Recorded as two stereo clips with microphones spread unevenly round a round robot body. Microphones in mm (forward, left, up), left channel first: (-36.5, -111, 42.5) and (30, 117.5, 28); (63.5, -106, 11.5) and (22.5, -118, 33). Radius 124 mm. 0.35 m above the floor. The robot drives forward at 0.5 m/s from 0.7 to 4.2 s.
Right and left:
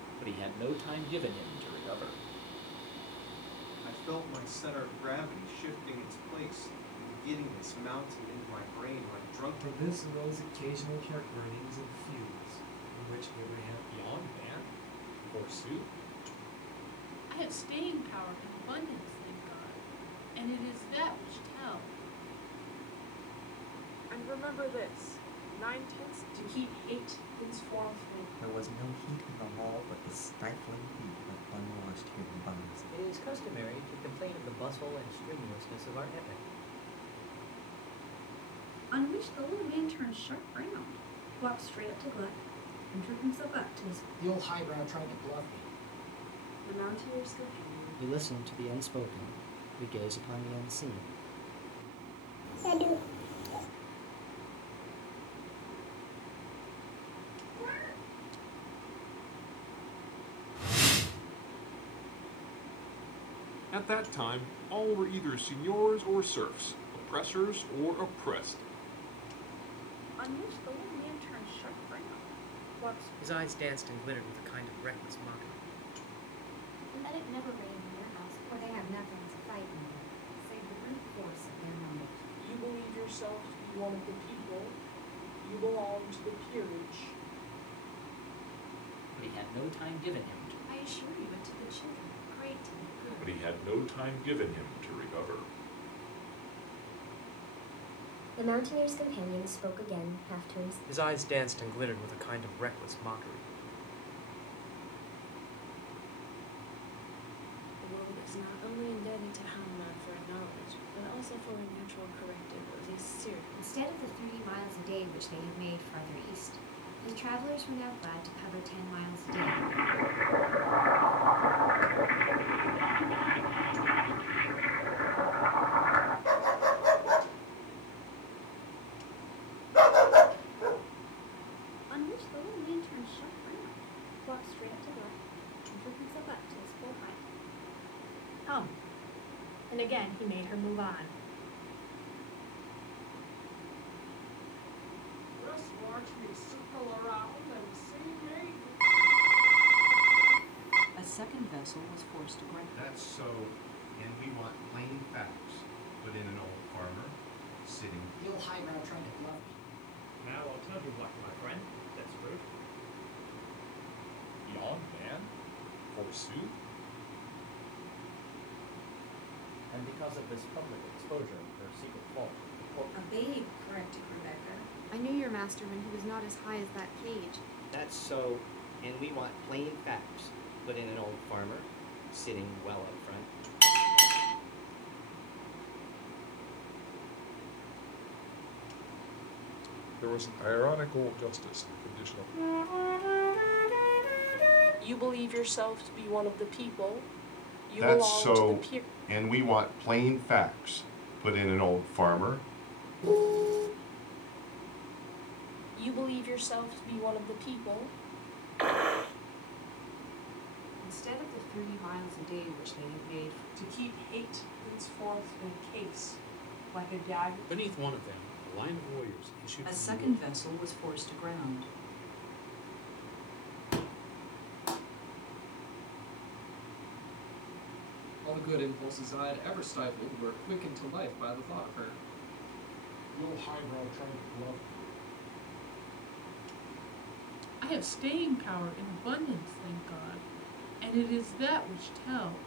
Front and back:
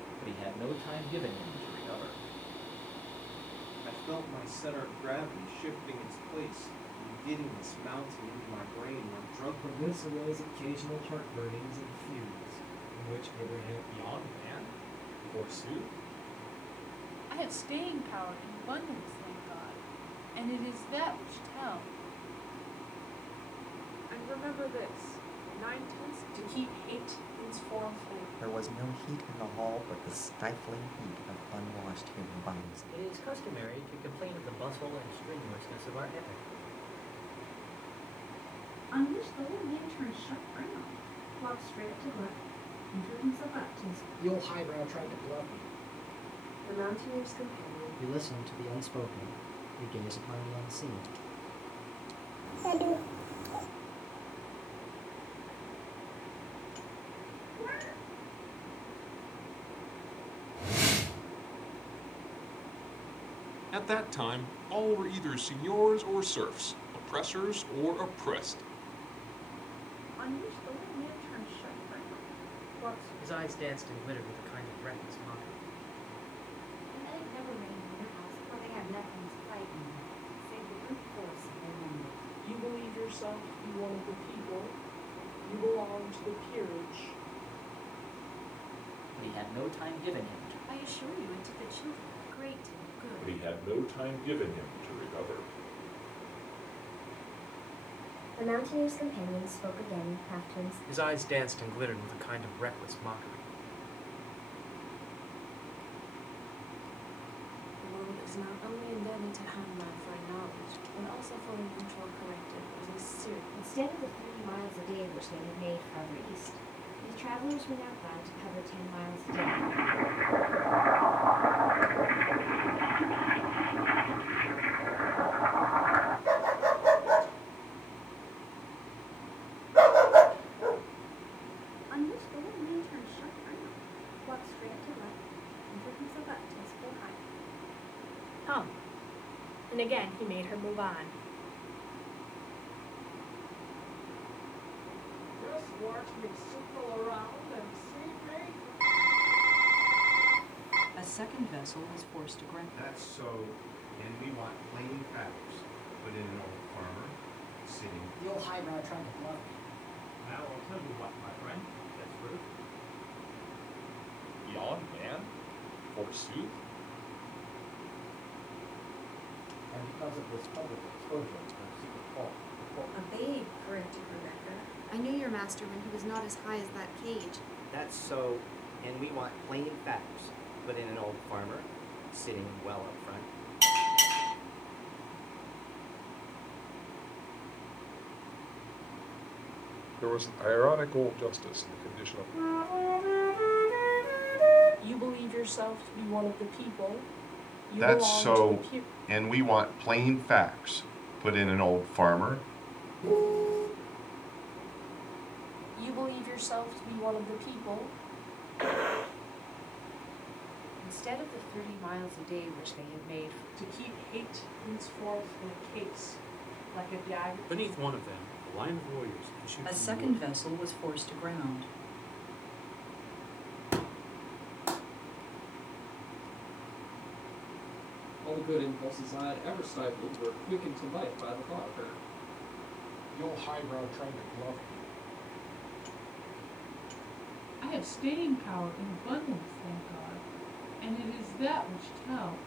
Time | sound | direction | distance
0.2 | a man speaking | 105° left | 1.2 m
3.8 | a man speaking | 170° left | 4.5 m
9.6 | a man speaking | 125° left | 3 m
13.9 | a man speaking | 170° right | 1.9 m
17.3 | a woman speaking | 135° right | 1.6 m
24.1 | a woman speaking | 175° left | 1.0 m
26.3 | a woman speaking | 135° right | 2.5 m
28.4 | a man speaking | 65° right | 1.3 m
32.9 | a man speaking | 175° right | 1.1 m
38.9 | a woman speaking | 120° left | 2 m
44.2 | a man speaking | 150° left | 3.5 m
46.6 | a woman speaking | 170° right | 4 m
48.0 | a man speaking | 90° left | 0.9 m
52.5 | a child speaking | 160° right | 0.9 m
57.6 | a cat meowing | 150° left | 3.5 m
60.5 | a whoosh | 165° left | 5 m
63.7 | a man speaking | 25° right | 0.8 m
70.2 | a woman speaking | 150° left | 1.3 m
73.2 | a man speaking | 100° left | 1.1 m
76.9 | a woman speaking | 145° left | 3 m
78.5 | a woman speaking | 175° left | 5 m
82.4 | a woman speaking | 165° left | 5 m
89.2 | a man speaking | 160° right | 2.5 m
90.7 | a woman speaking | 130° right | 3 m
93.2 | a man speaking | 160° left | 4.5 m
98.4 | a woman speaking | 135° left | 1.3 m
100.9 | a man speaking | straight behind | 1.1 m
107.8 | a woman speaking | 165° right | 1.4 m
113.5 | a woman speaking | 125° left | 3 m
119.3 | boiling | 145° right | 3.5 m
126.2 | a dog barking | straight behind | 2.5 m
131.9 | a woman speaking | 170° right | 1.0 m
138.5 | a woman speaking | 100° right | 1.6 m
145.4 | a woman speaking | 150° left | 4 m
148.8 | typing on a keyboard | 170° left | 0.8 m
151.0 | a woman speaking | 20° right | 0.8 m
152.8 | a man speaking | 170° right | 4.5 m
158.2 | a man speaking | 140° right | 3.5 m
160.2 | a man speaking | 115° left | 1.3 m
164.5 | a man speaking | 90° right | 1.7 m
169.7 | a man speaking | 135° left | 1.2 m
172.9 | a woman speaking | 165° right | 4 m
174.9 | a woman speaking | 5° left | 0.9 m
177.7 | a man speaking | 150° right | 0.9 m
183.6 | a bell | 170° left | 1.7 m
190.0 | a man speaking | 85° right | 1.1 m
192.3 | a flute | 170° right | 2.5 m
194.8 | a woman speaking | 160° left | 1.0 m
197.8 | a man speaking | 70° right | 1.4 m
203.0 | a piano | 130° left | 1.0 m
205.8 | a woman speaking | 165° right | 1.4 m
208.6 | a gunshot | 155° left | 1.8 m
210.8 | a woman speaking | 95° right | 2.5 m
213.6 | a woman speaking | 150° left | 4.5 m
217.5 | a man speaking | 135° right | 1.3 m
219.7 | a woman speaking | 100° right | 2 m
223.7 | an explosion | 130° right | 3.5 m
228.2 | a man speaking | 130° left | 3.5 m
233.1 | a man speaking | 90° right | 2 m
237.6 | a woman speaking | 120° left | 1.9 m